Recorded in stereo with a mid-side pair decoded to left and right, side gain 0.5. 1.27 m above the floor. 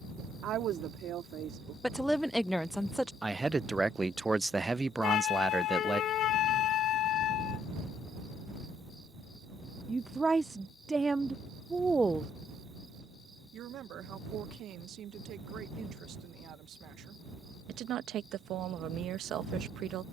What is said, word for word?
I was the pale-face. But to live in ignorance on such... I headed directly towards the heavy bronze ladder that led... You thrice damned fool. You remember how poor Cain seemed to take great interest in the Atom Smasher? It did not take the form of a mere selfish predel...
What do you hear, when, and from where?
0.4 s a woman speaking: 65° right
1.8 s a woman speaking: 10° left
3.2 s a man speaking: 10° right
5.0 s a flute: 65° left
9.9 s a woman speaking: 15° right
13.5 s a woman speaking: 65° right
17.7 s a woman speaking: 65° right